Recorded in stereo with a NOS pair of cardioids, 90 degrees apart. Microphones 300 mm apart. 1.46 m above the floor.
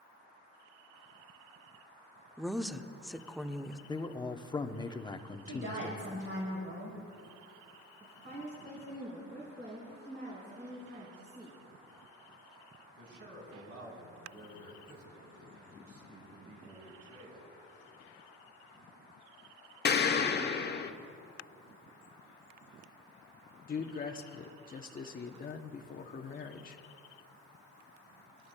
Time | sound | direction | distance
2.4 | a woman speaking | straight ahead | 0.6 m
3.9 | a man speaking | 15° left | 0.8 m
5.5 | a woman speaking | 55° right | 3 m
8.0 | a woman speaking | 40° right | 4 m
13.0 | a man speaking | 50° right | 4.5 m
19.9 | an explosion | 35° left | 0.8 m
23.7 | a man speaking | 30° left | 0.8 m